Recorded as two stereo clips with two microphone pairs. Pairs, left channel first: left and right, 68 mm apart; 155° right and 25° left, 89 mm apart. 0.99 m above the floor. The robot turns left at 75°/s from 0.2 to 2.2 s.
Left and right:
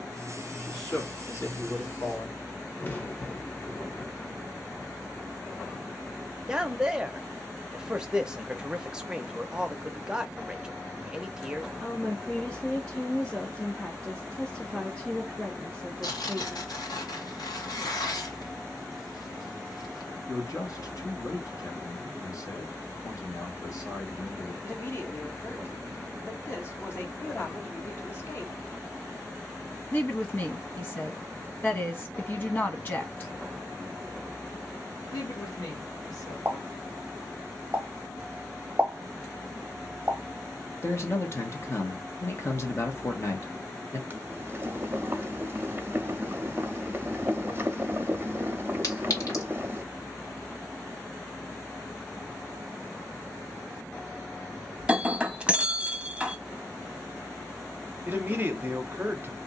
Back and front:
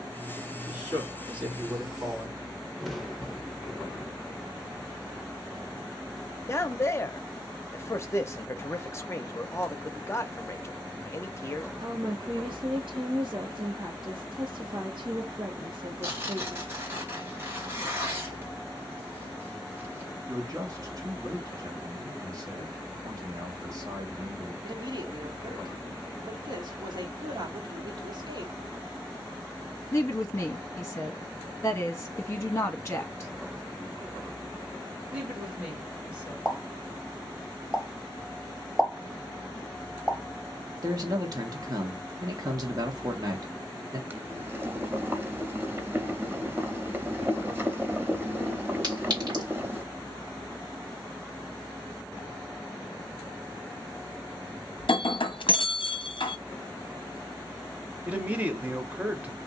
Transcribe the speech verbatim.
Sure, as if you were to fall. Down there. At first this and her terrific screams were all that could be got from Rachel. Any tears? Alma previously obtained results in practice testify to the correctness of this statement. You're just too late, gentlemen, I said, pointing out the side window. It immediately occurred that this was a good opportunity to escape. Leave it with me, he said. That is, if you do not object. Leave it with me, he said. There is another time to come, and it comes in about a fortnight. Then It immediately occurred to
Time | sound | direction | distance
0.7 | a man speaking | 170° right | 2.5 m
2.8 | a crack | 125° left | 0.7 m
6.5 | a man speaking | 160° right | 0.6 m
11.8 | a woman speaking | 20° left | 1.3 m
16.0 | tearing paper | 90° left | 1.2 m
20.3 | a man speaking | 65° left | 2 m
24.6 | a man speaking | 50° left | 1.5 m
29.9 | a woman speaking | 150° left | 1.1 m
35.1 | a woman speaking | 100° left | 2 m
36.5 | a pop | 60° right | 0.8 m
40.8 | a man speaking | 55° left | 1.1 m
44.1 | boiling | 35° right | 0.7 m
48.8 | a clink | 60° left | 1.5 m
54.8 | breaking glass | 165° right | 0.6 m
58.1 | a man speaking | 40° right | 0.6 m